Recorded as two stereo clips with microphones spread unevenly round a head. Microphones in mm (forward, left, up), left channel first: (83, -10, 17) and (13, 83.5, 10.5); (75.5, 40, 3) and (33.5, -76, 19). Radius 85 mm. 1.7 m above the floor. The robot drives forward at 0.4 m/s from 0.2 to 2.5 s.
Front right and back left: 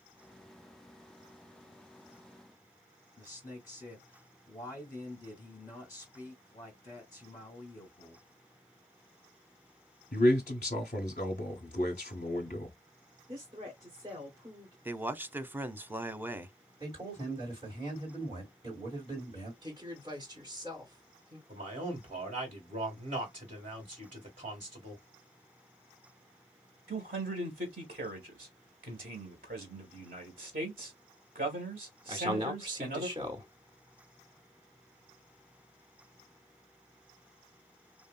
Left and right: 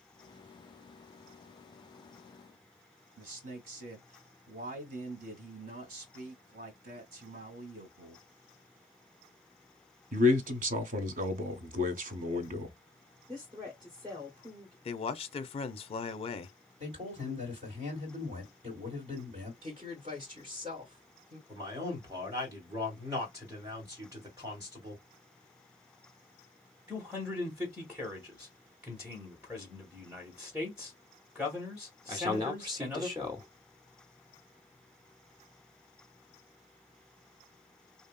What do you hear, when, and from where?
3.2 s a man speaking: 125° right, 1.4 m
10.1 s a man speaking: 105° right, 0.8 m
13.3 s a woman speaking: 170° right, 1.1 m
14.8 s a man speaking: 55° left, 0.5 m
16.8 s a man speaking: 160° right, 2.5 m
19.6 s a woman speaking: 165° right, 1.4 m
21.5 s a man speaking: straight behind, 1.8 m
26.9 s a man speaking: 170° left, 1.4 m
32.1 s a man speaking: 170° right, 0.7 m